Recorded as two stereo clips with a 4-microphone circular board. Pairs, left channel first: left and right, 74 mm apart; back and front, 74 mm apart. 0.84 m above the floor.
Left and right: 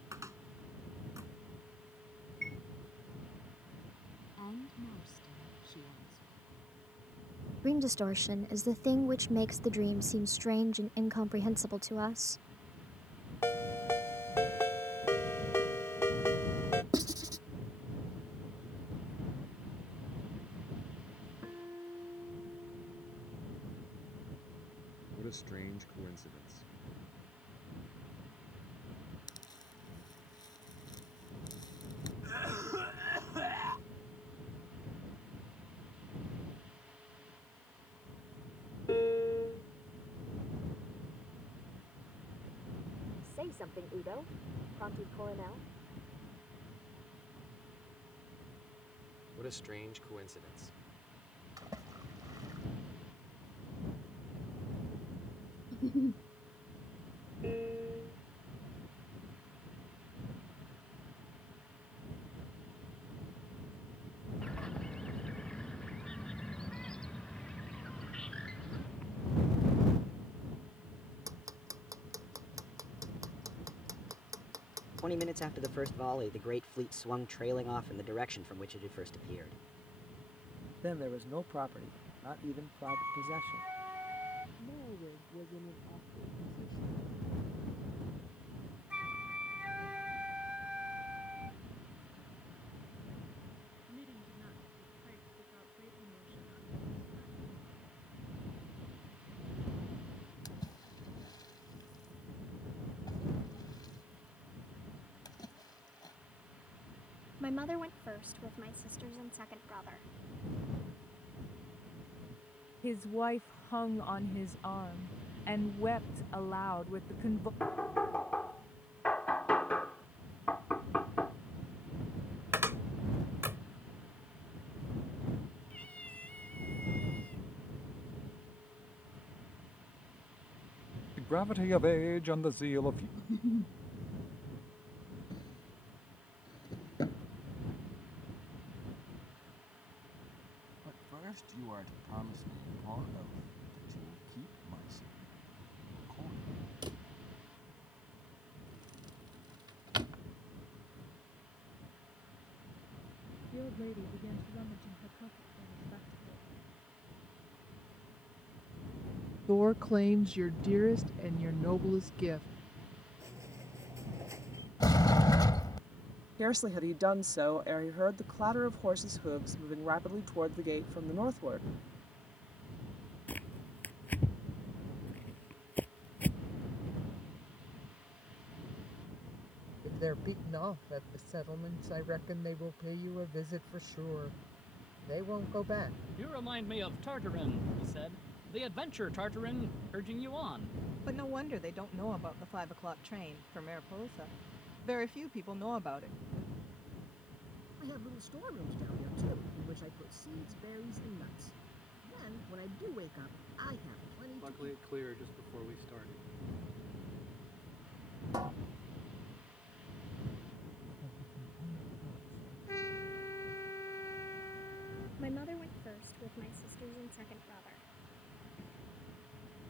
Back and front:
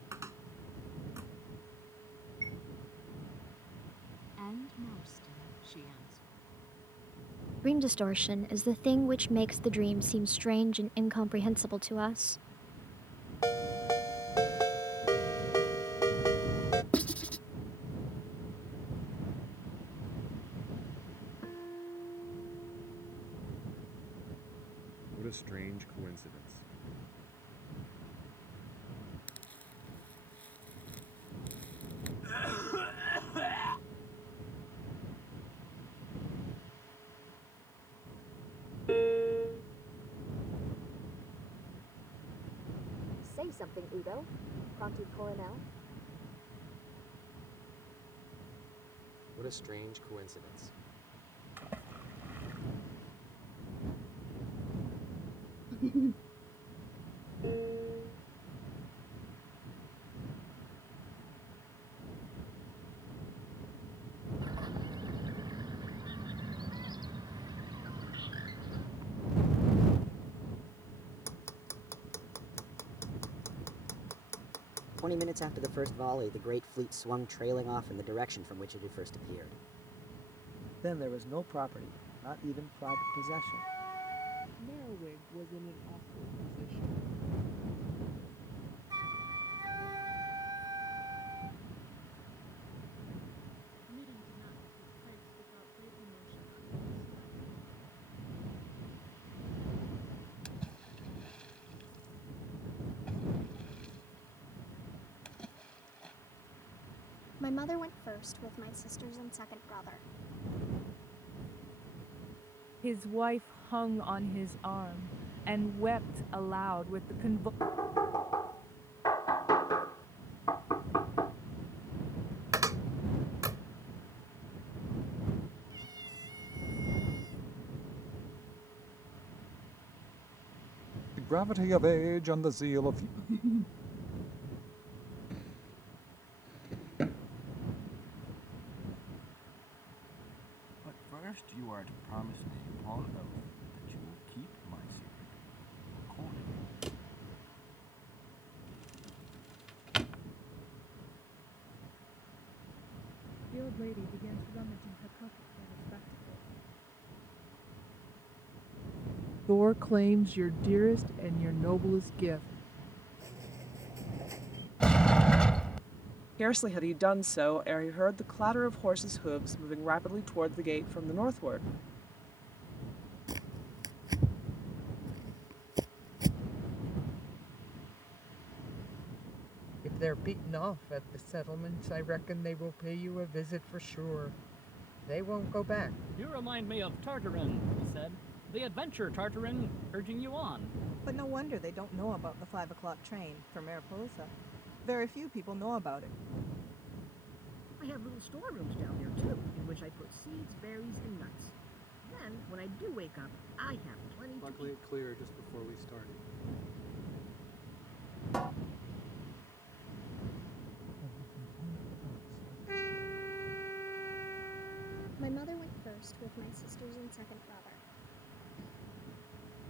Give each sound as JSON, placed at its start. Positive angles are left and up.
{"t": 0.1, "sound": "a cupboard door", "azimuth_deg": -45}
{"t": 2.4, "sound": "a chime", "azimuth_deg": 175}
{"t": 4.4, "sound": "a woman speaking", "azimuth_deg": 95}
{"t": 7.6, "sound": "a woman speaking", "azimuth_deg": -70}
{"t": 13.4, "sound": "a ringtone", "azimuth_deg": 145}
{"t": 16.9, "sound": "writing", "azimuth_deg": -115}
{"t": 21.4, "sound": "a guitar", "azimuth_deg": -140}
{"t": 25.2, "sound": "a man speaking", "azimuth_deg": 55}
{"t": 29.3, "sound": "a pop", "azimuth_deg": 110}
{"t": 32.2, "sound": "a cough", "azimuth_deg": -130}
{"t": 38.9, "sound": "a piano", "azimuth_deg": 110}
{"t": 43.2, "sound": "a woman speaking", "azimuth_deg": -35}
{"t": 49.4, "sound": "a man speaking", "azimuth_deg": 0}
{"t": 51.6, "sound": "a splash", "azimuth_deg": -60}
{"t": 55.7, "sound": "a giggle", "azimuth_deg": 75}
{"t": 57.4, "sound": "a piano", "azimuth_deg": -25}
{"t": 64.4, "sound": "a bird", "azimuth_deg": 10}
{"t": 71.3, "sound": "ticking", "azimuth_deg": -130}
{"t": 75.0, "sound": "a man speaking", "azimuth_deg": 15}
{"t": 80.8, "sound": "a man speaking", "azimuth_deg": -35}
{"t": 82.9, "sound": "a flute", "azimuth_deg": -145}
{"t": 84.6, "sound": "a woman speaking", "azimuth_deg": 75}
{"t": 88.9, "sound": "a flute", "azimuth_deg": -15}
{"t": 93.9, "sound": "a woman speaking", "azimuth_deg": -20}
{"t": 100.5, "sound": "a splash", "azimuth_deg": 105}
{"t": 107.4, "sound": "a woman speaking", "azimuth_deg": -155}
{"t": 112.8, "sound": "a woman speaking", "azimuth_deg": 50}
{"t": 117.6, "sound": "knocking", "azimuth_deg": 160}
{"t": 122.5, "sound": "a cupboard door", "azimuth_deg": -35}
{"t": 125.7, "sound": "a cat meowing", "azimuth_deg": 20}
{"t": 131.2, "sound": "a man speaking", "azimuth_deg": 25}
{"t": 133.2, "sound": "a giggle", "azimuth_deg": 55}
{"t": 135.3, "sound": "a drawer", "azimuth_deg": 80}
{"t": 140.8, "sound": "a man speaking", "azimuth_deg": -120}
{"t": 146.8, "sound": "a drawer", "azimuth_deg": -80}
{"t": 153.5, "sound": "a woman speaking", "azimuth_deg": 130}
{"t": 159.5, "sound": "a woman speaking", "azimuth_deg": -25}
{"t": 163.2, "sound": "a squeak", "azimuth_deg": -45}
{"t": 164.8, "sound": "a sliding door", "azimuth_deg": 100}
{"t": 166.4, "sound": "a woman speaking", "azimuth_deg": -105}
{"t": 173.3, "sound": "tearing paper", "azimuth_deg": 25}
{"t": 179.8, "sound": "a woman speaking", "azimuth_deg": -100}
{"t": 186.2, "sound": "a man speaking", "azimuth_deg": -15}
{"t": 191.1, "sound": "a woman speaking", "azimuth_deg": -20}
{"t": 197.8, "sound": "a man speaking", "azimuth_deg": -70}
{"t": 204.4, "sound": "a man speaking", "azimuth_deg": -155}
{"t": 208.3, "sound": "a cupboard door", "azimuth_deg": -100}
{"t": 211.0, "sound": "a man speaking", "azimuth_deg": 30}
{"t": 212.7, "sound": "a trumpet", "azimuth_deg": 130}
{"t": 215.2, "sound": "a woman speaking", "azimuth_deg": 155}
{"t": 218.6, "sound": "a drawer", "azimuth_deg": 150}